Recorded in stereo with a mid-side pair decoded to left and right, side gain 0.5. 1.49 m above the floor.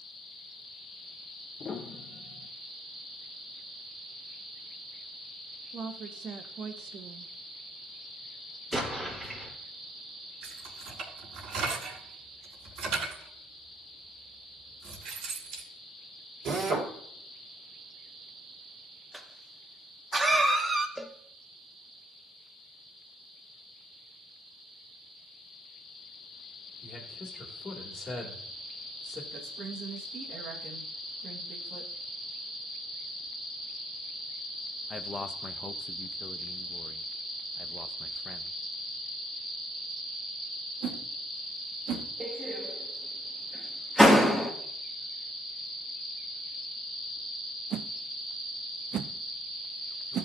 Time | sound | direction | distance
1.6 | a piano | 40° left | 1.1 m
5.7 | a woman speaking | 55° right | 1.3 m
8.7 | an explosion | 10° right | 3.5 m
10.4 | keys jangling | 65° right | 4.5 m
16.4 | a drill | 60° right | 4.5 m
19.1 | a cough | 20° right | 1.9 m
21.0 | a cowbell | 5° left | 0.8 m
26.8 | a man speaking | 35° left | 2.5 m
29.3 | a woman speaking | 55° right | 1.8 m
34.9 | a man speaking | 30° left | 0.8 m
40.8 | a whoosh | 65° right | 1.8 m
42.2 | a door slam | straight ahead | 2 m
47.7 | a whoosh | 60° right | 0.5 m